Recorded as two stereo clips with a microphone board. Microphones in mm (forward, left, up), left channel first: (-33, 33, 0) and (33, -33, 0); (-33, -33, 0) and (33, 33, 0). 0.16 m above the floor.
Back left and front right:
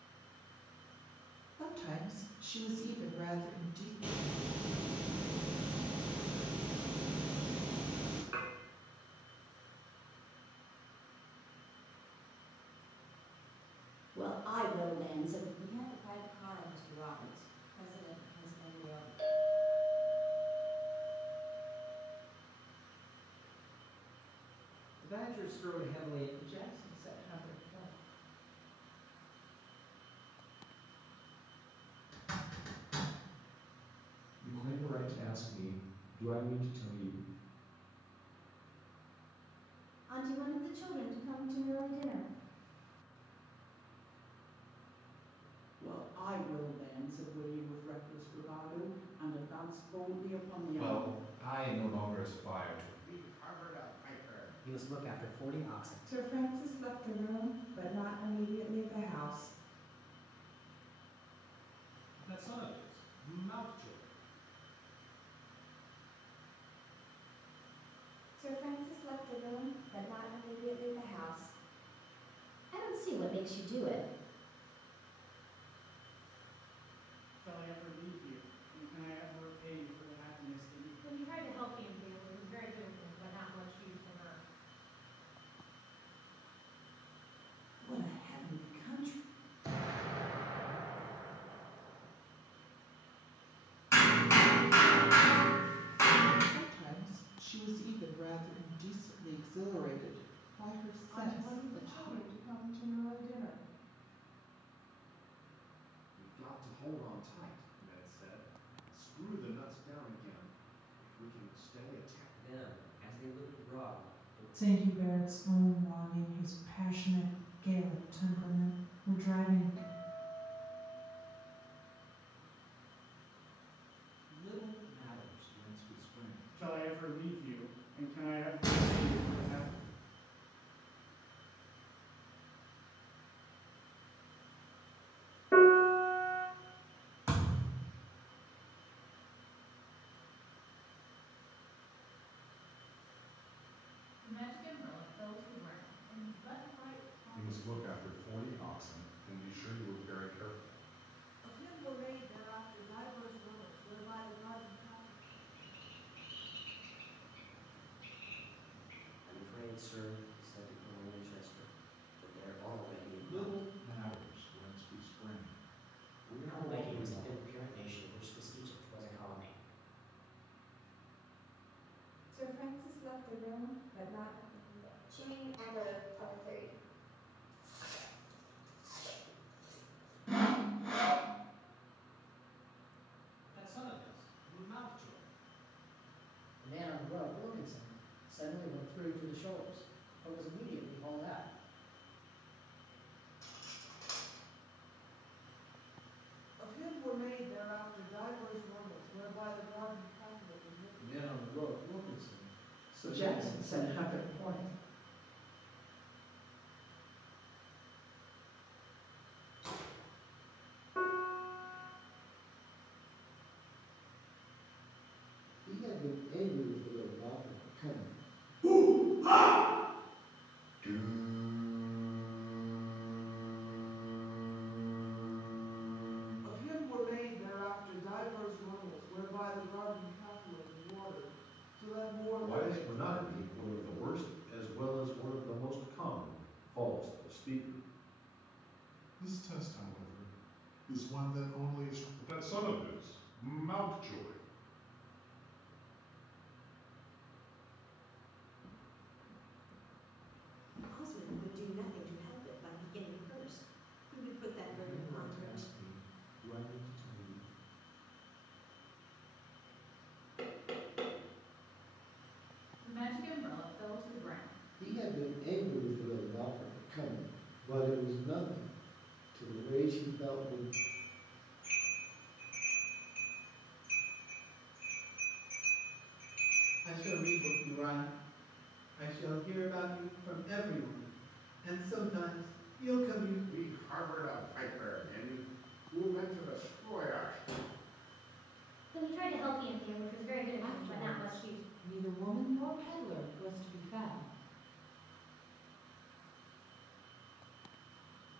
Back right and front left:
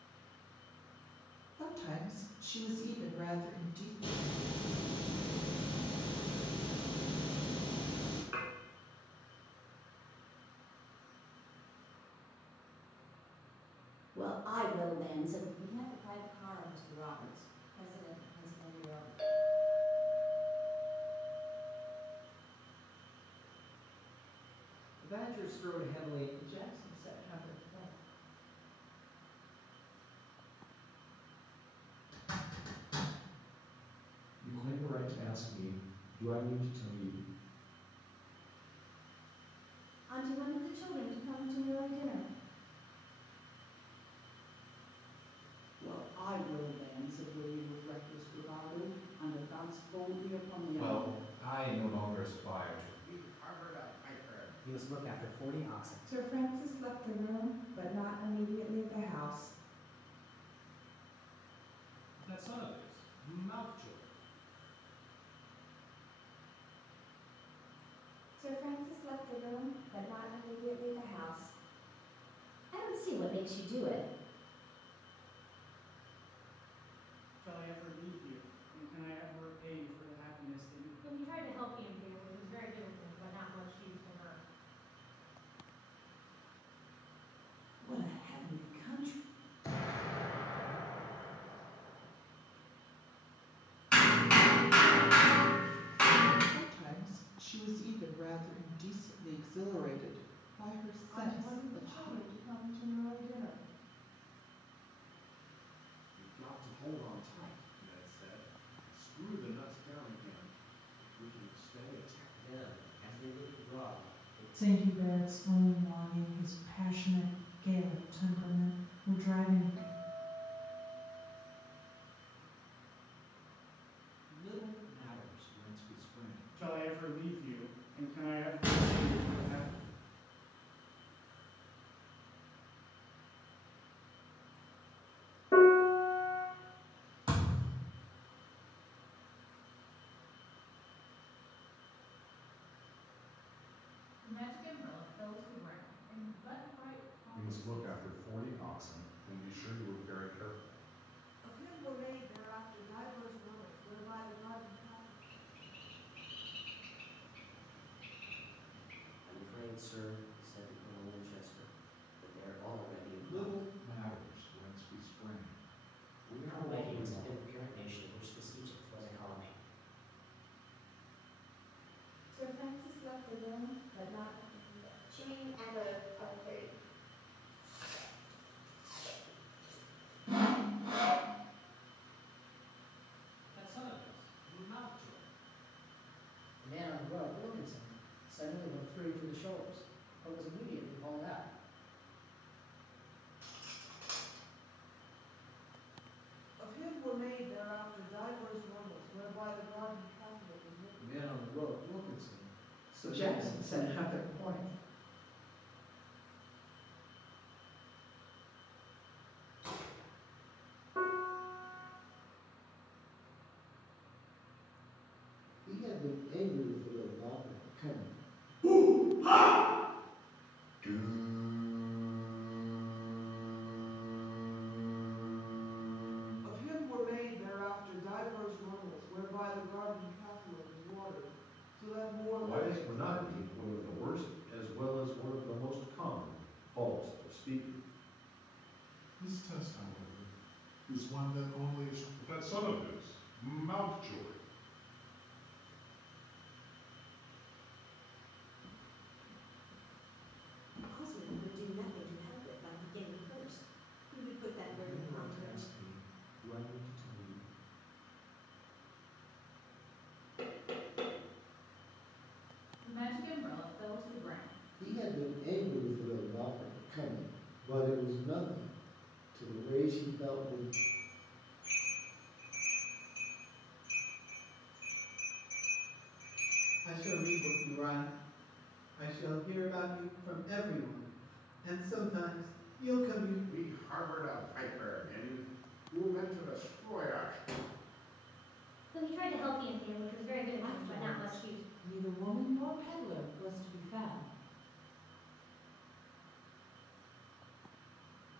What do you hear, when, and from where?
1.6 s a woman speaking: 170° right, 1.2 m; by 3.9 s 65° right, 2 m
4.0 s a hiss: 120° right, 0.6 m
8.3 s dishes clattering: straight ahead, 1.0 m
14.2 s a woman speaking: 30° left, 1.4 m
15.6 s a woman speaking: 175° left, 1.6 m
19.2 s a clink: 35° right, 0.9 m
25.0 s a man speaking: 160° right, 1.7 m
26.4 s a woman speaking: 125° right, 1.9 m
32.1 s a zipper: 140° right, 1.6 m
34.4 s a man speaking: 5° left, 1.2 m
40.1 s a woman speaking: 5° left, 1.7 m
45.8 s a woman speaking: 105° right, 1.6 m
50.8 s a man speaking: 120° right, 2.0 m
53.0 s a man speaking: 160° left, 1.2 m
54.6 s a man speaking: 140° right, 1.2 m
56.1 s a woman speaking: 40° left, 1.9 m
62.2 s a man speaking: 170° right, 1.4 m
68.4 s a woman speaking: 45° left, 1.2 m
72.7 s a woman speaking: 25° left, 1.2 m
77.4 s a man speaking: 15° right, 1.9 m
81.0 s a woman speaking: 45° left, 1.4 m
87.8 s a woman speaking: 5° left, 1.1 m
89.6 s an explosion: 90° right, 0.5 m
93.9 s hammering: 155° left, 0.9 m
96.5 s a woman speaking: 50° right, 1.4 m
101.1 s a woman speaking: 10° left, 1.3 m
106.2 s a man speaking: 35° right, 2.0 m
112.3 s a man speaking: 135° right, 1.8 m
114.5 s a woman speaking: straight behind, 1.6 m
119.8 s a guitar: straight ahead, 1.0 m
124.3 s a man speaking: 45° right, 1.1 m
126.6 s a man speaking: 155° left, 1.7 m
128.6 s an explosion: 110° left, 0.7 m
135.5 s a piano: 155° right, 0.8 m
137.3 s a thud: 20° left, 2.0 m
144.2 s a woman speaking: 125° right, 1.7 m
147.3 s a man speaking: 10° left, 1.6 m
151.4 s a woman speaking: 75° left, 1.7 m
155.2 s a bird: 145° left, 1.3 m
159.2 s a man speaking: 50° left, 1.9 m
163.2 s a man speaking: 115° right, 1.6 m
166.5 s a man speaking: 40° left, 1.3 m
172.3 s a woman speaking: 15° left, 2.0 m
174.5 s chewing: 30° right, 0.7 m
180.3 s sawing: 55° left, 0.6 m
183.5 s a man speaking: 160° right, 1.6 m
186.6 s a man speaking: 40° right, 1.9 m
193.4 s cutlery clinking: 100° left, 0.8 m
196.6 s a woman speaking: 5° right, 1.8 m
201.0 s a man speaking: 65° left, 1.8 m
203.0 s a woman speaking: 65° right, 1.8 m
209.6 s a gunshot: 20° left, 0.6 m
210.9 s a piano: 60° left, 0.5 m
215.7 s a man speaking: 90° left, 1.7 m
218.6 s a shout: 70° right, 1.3 m
220.8 s singing: 80° left, 1.7 m
226.4 s a woman speaking: 100° left, 1.2 m
232.4 s a man speaking: 45° left, 1.6 m
239.2 s a man speaking: 60° left, 1.0 m
242.2 s a man speaking: 170° left, 1.3 m
248.6 s footsteps: 60° left, 0.6 m; by 251.9 s 20° right, 1.9 m
250.9 s a woman speaking: 40° left, 1.3 m
254.6 s a man speaking: 135° left, 1.3 m
260.4 s knocking: 140° right, 1.3 m
262.8 s a woman speaking: 120° right, 1.9 m
264.8 s a man speaking: 35° left, 1.4 m
270.7 s a bell: 110° right, 1.8 m
276.8 s a man speaking: 115° right, 1.9 m
283.5 s a man speaking: 60° right, 2.0 m
287.5 s a gunshot: 140° left, 0.6 m
288.9 s a woman speaking: 80° right, 1.8 m
290.6 s a woman speaking: 20° left, 1.2 m